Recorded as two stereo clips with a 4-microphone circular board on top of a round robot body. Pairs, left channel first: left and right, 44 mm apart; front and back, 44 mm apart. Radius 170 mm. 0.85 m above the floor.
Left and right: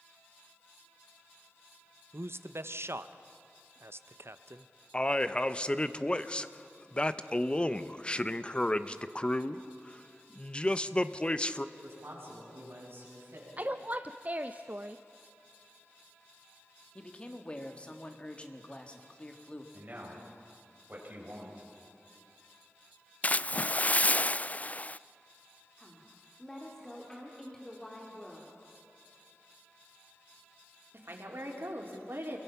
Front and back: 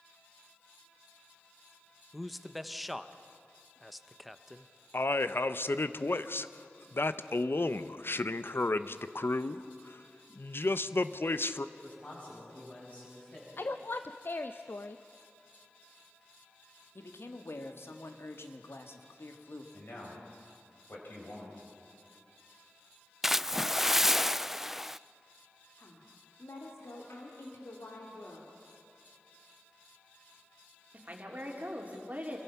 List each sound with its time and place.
2.1 s a man speaking: 90° right, 0.9 m
4.9 s a man speaking: 25° left, 0.9 m
11.8 s a man speaking: 55° right, 6 m
13.6 s a woman speaking: 35° right, 0.7 m
16.9 s a man speaking: 25° left, 1.9 m
19.7 s a man speaking: 35° right, 6.5 m
23.2 s a splash: 105° left, 0.5 m
25.8 s a woman speaking: 15° left, 2.5 m
30.9 s a woman speaking: 125° right, 3 m